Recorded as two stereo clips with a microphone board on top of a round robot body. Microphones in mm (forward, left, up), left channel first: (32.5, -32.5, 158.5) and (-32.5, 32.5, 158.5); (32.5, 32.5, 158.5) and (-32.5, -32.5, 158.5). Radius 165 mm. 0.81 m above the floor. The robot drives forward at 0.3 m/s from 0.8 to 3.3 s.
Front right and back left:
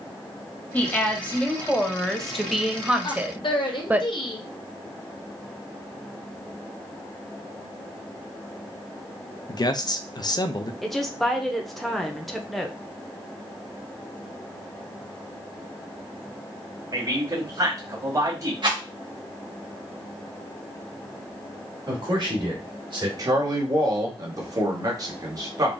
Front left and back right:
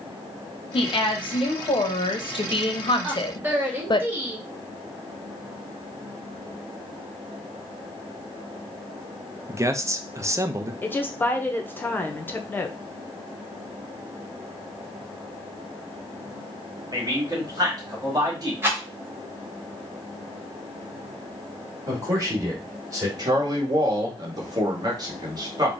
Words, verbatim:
He adds new horrors to being haunted. A third but indeed. Guests assembled. It just bided its time and took note. Maybe you can plant a couple of ideas. Of course she did, said Charlie Wall, and the four Mexicans stopped.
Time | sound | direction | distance
0.7 | a woman speaking | 25° left | 1.2 m
3.0 | a woman speaking | 65° right | 1.4 m
9.5 | a man speaking | 80° right | 0.6 m
10.8 | a woman speaking | 40° left | 0.9 m
16.9 | a man speaking | 175° right | 2 m
18.6 | a rattle | 160° left | 1.7 m
21.9 | a man speaking | 170° left | 2 m
23.2 | a man speaking | straight behind | 1.5 m